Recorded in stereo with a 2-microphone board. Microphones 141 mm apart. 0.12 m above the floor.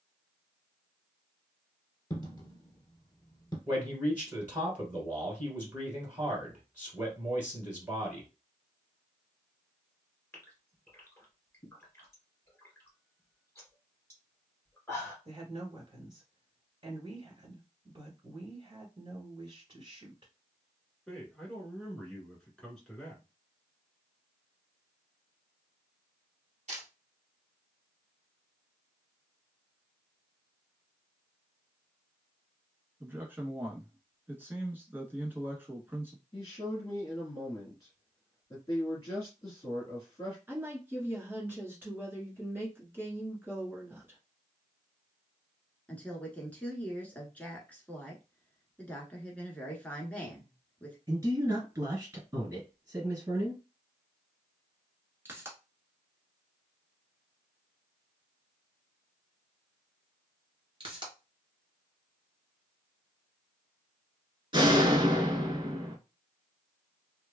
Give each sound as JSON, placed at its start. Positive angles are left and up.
{"t": 2.1, "sound": "a dropped coin", "side_deg": 30, "distance_m": 1.2}
{"t": 3.7, "sound": "a man speaking", "side_deg": -20, "distance_m": 1.5}
{"t": 10.3, "sound": "a gasp", "side_deg": 15, "distance_m": 1.8}
{"t": 15.2, "sound": "a woman speaking", "side_deg": -35, "distance_m": 1.7}
{"t": 21.1, "sound": "a man speaking", "side_deg": 5, "distance_m": 1.5}
{"t": 26.7, "sound": "a camera shutter", "side_deg": -55, "distance_m": 1.2}
{"t": 33.0, "sound": "a man speaking", "side_deg": -15, "distance_m": 1.1}
{"t": 36.3, "sound": "a man speaking", "side_deg": 25, "distance_m": 1.6}
{"t": 40.5, "sound": "a woman speaking", "side_deg": -15, "distance_m": 1.8}
{"t": 45.9, "sound": "a woman speaking", "side_deg": 10, "distance_m": 1.1}
{"t": 51.1, "sound": "a man speaking", "side_deg": -25, "distance_m": 2.0}
{"t": 55.2, "sound": "a pop", "side_deg": -15, "distance_m": 1.0}
{"t": 60.8, "sound": "a pop", "side_deg": -35, "distance_m": 2.0}
{"t": 64.5, "sound": "a door slam", "side_deg": -35, "distance_m": 0.8}